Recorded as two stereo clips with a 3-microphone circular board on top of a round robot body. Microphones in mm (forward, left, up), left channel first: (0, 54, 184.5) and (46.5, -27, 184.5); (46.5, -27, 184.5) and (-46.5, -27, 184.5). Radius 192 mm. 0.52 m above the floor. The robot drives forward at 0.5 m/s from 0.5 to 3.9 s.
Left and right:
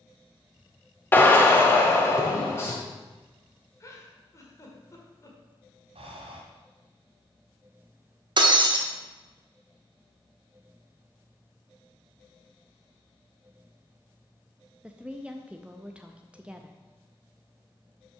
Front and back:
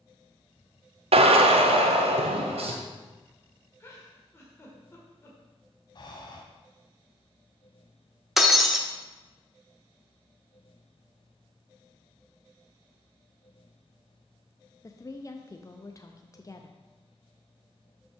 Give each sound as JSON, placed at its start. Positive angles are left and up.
{"t": 1.1, "sound": "a drill", "azimuth_deg": -170, "distance_m": 0.6}
{"t": 3.8, "sound": "a giggle", "azimuth_deg": 65, "distance_m": 1.8}
{"t": 6.0, "sound": "breathing", "azimuth_deg": -45, "distance_m": 0.9}
{"t": 8.4, "sound": "breaking glass", "azimuth_deg": -90, "distance_m": 1.2}
{"t": 14.8, "sound": "a woman speaking", "azimuth_deg": 10, "distance_m": 0.8}